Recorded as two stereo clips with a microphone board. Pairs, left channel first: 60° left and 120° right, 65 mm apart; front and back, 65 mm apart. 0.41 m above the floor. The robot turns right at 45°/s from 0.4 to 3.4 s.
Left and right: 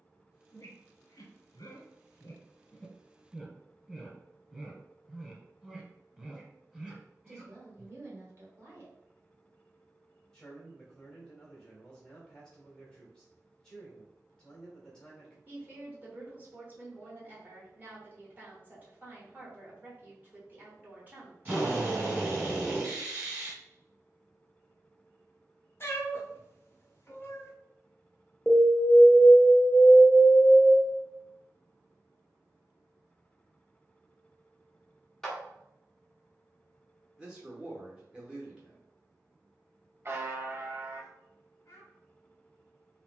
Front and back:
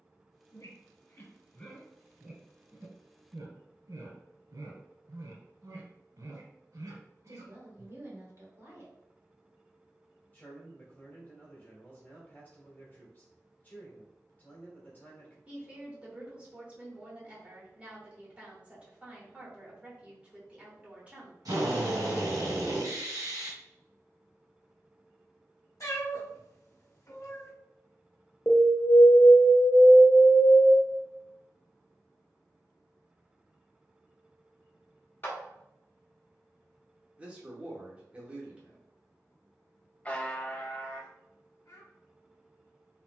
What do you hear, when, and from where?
0.5 s a squeak: 30° left, 0.8 m; by 7.9 s 160° left, 0.8 m
7.3 s a woman speaking: 155° right, 1.4 m
10.3 s a man speaking: 10° right, 1.3 m
15.5 s a woman speaking: 135° right, 1.2 m
21.4 s a drill: straight behind, 1.8 m
25.8 s a cat meowing: 15° left, 0.7 m
28.5 s an alarm: 10° right, 0.6 m
35.2 s a clap: 15° right, 0.8 m
37.2 s a man speaking: 165° right, 0.8 m
40.0 s a buzzer: 70° right, 0.5 m
41.6 s a child speaking: 30° left, 0.7 m